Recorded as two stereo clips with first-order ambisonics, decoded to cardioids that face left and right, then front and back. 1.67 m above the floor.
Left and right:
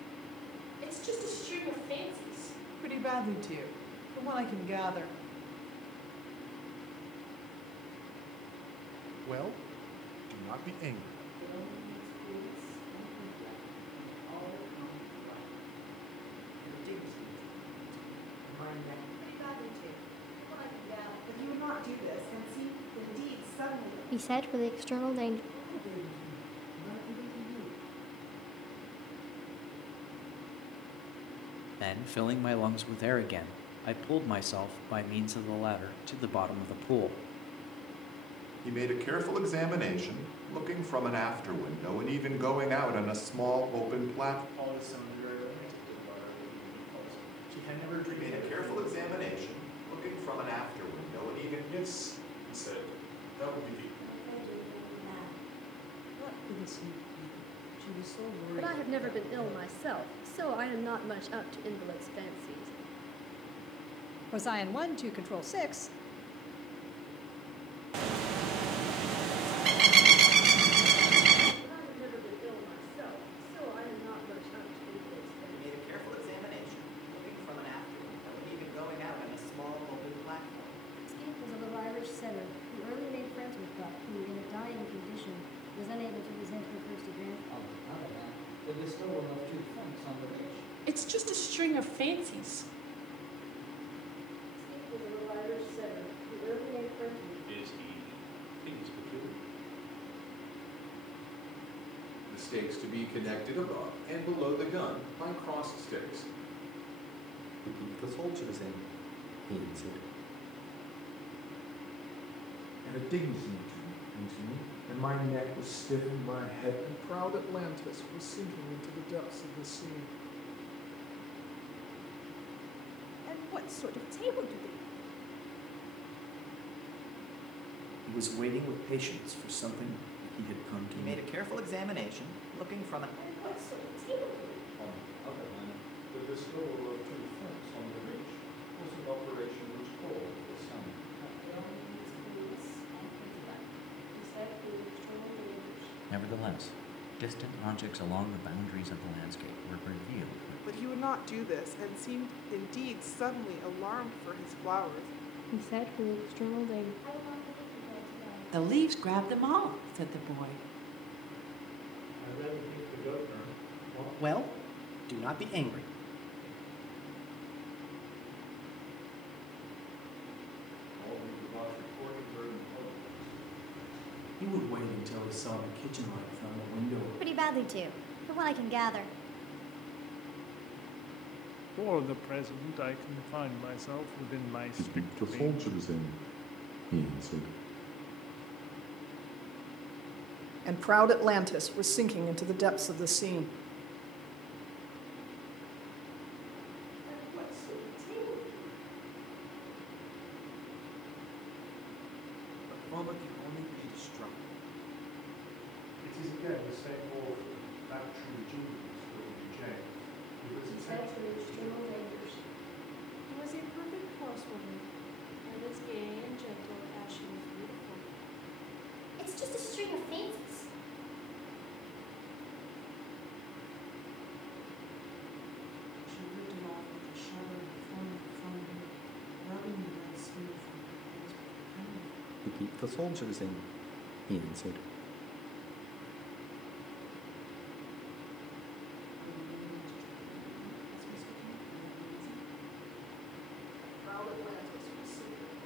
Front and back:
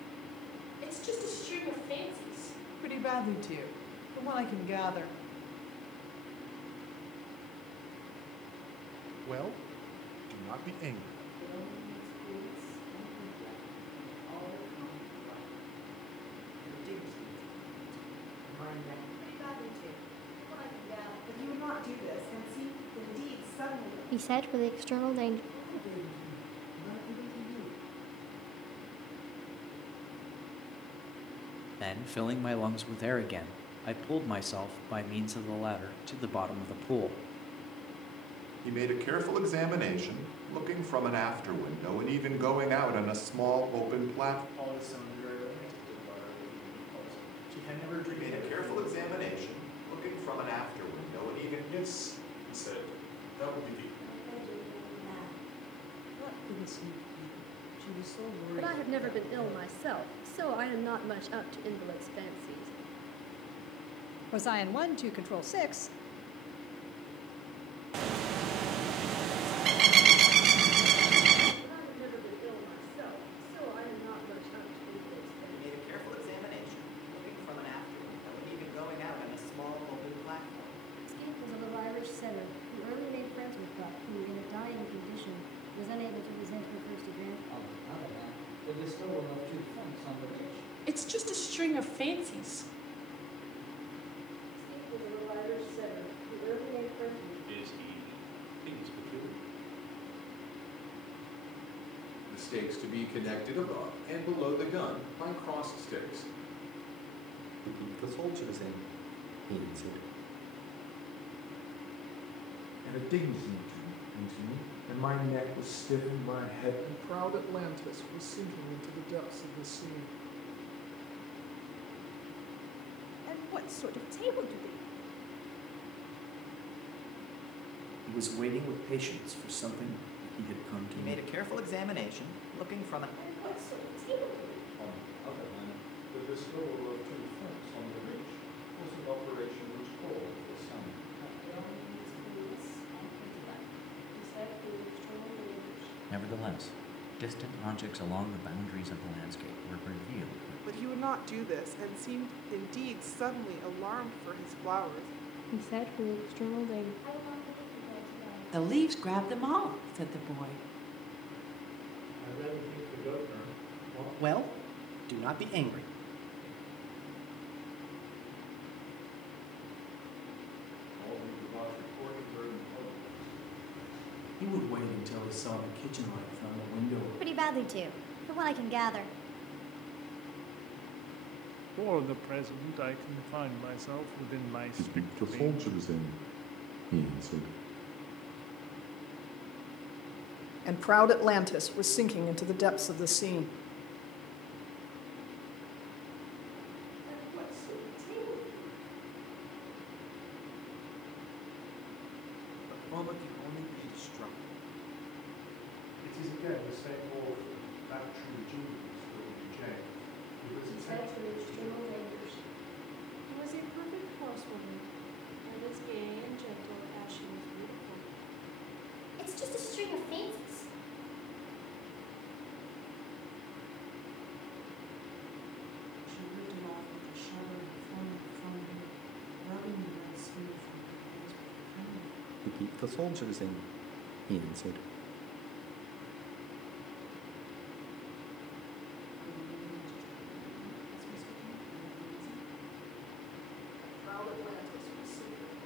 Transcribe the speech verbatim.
It's just a string of fancies. Pretty badly, too. From what I can gather. Well, do not be angry. If you would not do this and see the deeds suddenly be set for the external danger. Then, filling my lungs with air again, I pulled myself, by means of the ladder, to the bottom of the pool. He made a careful examination, looking from an after window and even going out on a small open platform. He made a careful examination, looking from an after window and even... Yes, he said. That would be deep. What could this be? She was so worried. But I have never been ill myself, so I am not much up to invalids' fancies. Procyon one to Control six. It's just a string of fancies. Is he things peculiar? The stakes to be connected above and below the gun by cross sticks. The soldiers and hands it. And a dignity into me, and my neck was stiff in my head, and proud Atlantis was sinking into the depths of the sea. And what sort of table do they? He was waiting with patience for something he had come to. He made a careful examination, looking from it. And what sort of table do they? On the other hand, the bestowal of two fronts on the rich was an operation which called for some. Nevertheless, distant objects along the boundaries of the landscape were revealed. But he would not do this, and seemed indeed suddenly alarmed for his flowers. He said for the external danger. The leaves grabbed them all, said the boy. I rather think the governor. Well, do not be angry. He would wait until he saw the kitchen light from the window. Pretty badly, too, from what I can gather. For the present, I confine myself within my strict The soldiers in, he answered. And proud Atlantis was sinking into the depths of the sea. It is again the same author, that true genius, William James, who was essentially external dangers. He was a perfect horsewoman, and as gay and gentle as she was beautiful. It's just a string of fancies. She ripped it off with a shudder and flung it from her, rubbing the red smooth from her hands with her hand. He keep the soldiers in, he answered.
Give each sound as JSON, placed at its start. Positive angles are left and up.
{"t": 0.8, "sound": "a woman speaking", "azimuth_deg": -30, "distance_m": 7.0}
{"t": 2.8, "sound": "a woman speaking", "azimuth_deg": -25, "distance_m": 1.8}
{"t": 9.2, "sound": "a man speaking", "azimuth_deg": -125, "distance_m": 0.9}
{"t": 11.4, "sound": "a man speaking", "azimuth_deg": -60, "distance_m": 4.0}
{"t": 16.6, "sound": "a man speaking", "azimuth_deg": -90, "distance_m": 4.0}
{"t": 19.2, "sound": "a woman speaking", "azimuth_deg": -65, "distance_m": 5.5}
{"t": 21.3, "sound": "a woman speaking", "azimuth_deg": -75, "distance_m": 4.0}
{"t": 24.1, "sound": "a woman speaking", "azimuth_deg": -175, "distance_m": 0.5}
{"t": 25.5, "sound": "a man speaking", "azimuth_deg": 25, "distance_m": 8.5}
{"t": 31.8, "sound": "a man speaking", "azimuth_deg": 80, "distance_m": 0.7}
{"t": 38.6, "sound": "a man speaking", "azimuth_deg": -155, "distance_m": 1.7}
{"t": 44.6, "sound": "a man speaking", "azimuth_deg": -70, "distance_m": 4.0}
{"t": 48.1, "sound": "a man speaking", "azimuth_deg": 5, "distance_m": 5.0}
{"t": 51.7, "sound": "a man speaking", "azimuth_deg": -5, "distance_m": 7.0}
{"t": 54.0, "sound": "a woman speaking", "azimuth_deg": -105, "distance_m": 4.5}
{"t": 56.2, "sound": "a woman speaking", "azimuth_deg": 40, "distance_m": 1.7}
{"t": 58.6, "sound": "a woman speaking", "azimuth_deg": -145, "distance_m": 1.0}
{"t": 64.3, "sound": "a woman speaking", "azimuth_deg": 10, "distance_m": 0.5}
{"t": 67.9, "sound": "a bird", "azimuth_deg": -130, "distance_m": 0.9}
{"t": 71.6, "sound": "a woman speaking", "azimuth_deg": -145, "distance_m": 6.5}
{"t": 75.5, "sound": "a man speaking", "azimuth_deg": -20, "distance_m": 3.5}
{"t": 81.1, "sound": "a woman speaking", "azimuth_deg": 170, "distance_m": 1.5}
{"t": 87.5, "sound": "a man speaking", "azimuth_deg": -125, "distance_m": 5.0}
{"t": 90.9, "sound": "a woman speaking", "azimuth_deg": -90, "distance_m": 1.5}
{"t": 94.6, "sound": "a woman speaking", "azimuth_deg": -145, "distance_m": 6.5}
{"t": 97.5, "sound": "a man speaking", "azimuth_deg": -140, "distance_m": 2.5}
{"t": 102.3, "sound": "a man speaking", "azimuth_deg": -25, "distance_m": 4.0}
{"t": 107.7, "sound": "a man speaking", "azimuth_deg": -160, "distance_m": 2.5}
{"t": 112.8, "sound": "a man speaking", "azimuth_deg": 0, "distance_m": 1.7}
{"t": 116.8, "sound": "a woman speaking", "azimuth_deg": 155, "distance_m": 1.0}
{"t": 123.3, "sound": "a woman speaking", "azimuth_deg": 25, "distance_m": 0.9}
{"t": 128.1, "sound": "a man speaking", "azimuth_deg": -125, "distance_m": 1.8}
{"t": 131.0, "sound": "a man speaking", "azimuth_deg": -20, "distance_m": 1.5}
{"t": 133.2, "sound": "a woman speaking", "azimuth_deg": -150, "distance_m": 7.0}
{"t": 134.8, "sound": "a man speaking", "azimuth_deg": -30, "distance_m": 6.0}
{"t": 141.4, "sound": "a man speaking", "azimuth_deg": -15, "distance_m": 8.0}
{"t": 144.1, "sound": "a woman speaking", "azimuth_deg": -45, "distance_m": 5.0}
{"t": 146.1, "sound": "a man speaking", "azimuth_deg": 70, "distance_m": 1.2}
{"t": 150.7, "sound": "a woman speaking", "azimuth_deg": 135, "distance_m": 0.8}
{"t": 155.5, "sound": "a woman speaking", "azimuth_deg": 45, "distance_m": 0.5}
{"t": 157.0, "sound": "a woman speaking", "azimuth_deg": 20, "distance_m": 5.0}
{"t": 158.5, "sound": "a woman speaking", "azimuth_deg": -95, "distance_m": 1.3}
{"t": 162.2, "sound": "a man speaking", "azimuth_deg": -105, "distance_m": 6.0}
{"t": 164.2, "sound": "a man speaking", "azimuth_deg": 180, "distance_m": 1.1}
{"t": 171.0, "sound": "a man speaking", "azimuth_deg": -20, "distance_m": 8.5}
{"t": 173.1, "sound": "a microwave", "azimuth_deg": 0, "distance_m": 8.0}
{"t": 174.4, "sound": "a man speaking", "azimuth_deg": -20, "distance_m": 3.0}
{"t": 177.2, "sound": "a woman speaking", "azimuth_deg": -130, "distance_m": 0.8}
{"t": 181.8, "sound": "a woman speaking", "azimuth_deg": 145, "distance_m": 0.5}
{"t": 184.8, "sound": "a man speaking", "azimuth_deg": -150, "distance_m": 0.9}
{"t": 190.7, "sound": "a woman speaking", "azimuth_deg": -40, "distance_m": 0.7}
{"t": 197.1, "sound": "a woman speaking", "azimuth_deg": -150, "distance_m": 5.0}
{"t": 202.7, "sound": "a man speaking", "azimuth_deg": -30, "distance_m": 2.0}
{"t": 206.0, "sound": "a man speaking", "azimuth_deg": 0, "distance_m": 8.5}
{"t": 210.7, "sound": "a woman speaking", "azimuth_deg": -115, "distance_m": 8.0}
{"t": 213.3, "sound": "a woman speaking", "azimuth_deg": -175, "distance_m": 1.4}
{"t": 219.2, "sound": "a woman speaking", "azimuth_deg": -10, "distance_m": 4.5}
{"t": 226.1, "sound": "a woman speaking", "azimuth_deg": -165, "distance_m": 3.5}
{"t": 232.4, "sound": "a man speaking", "azimuth_deg": -170, "distance_m": 0.8}
{"t": 239.2, "sound": "a woman speaking", "azimuth_deg": -70, "distance_m": 3.0}
{"t": 243.8, "sound": "a woman speaking", "azimuth_deg": -20, "distance_m": 8.5}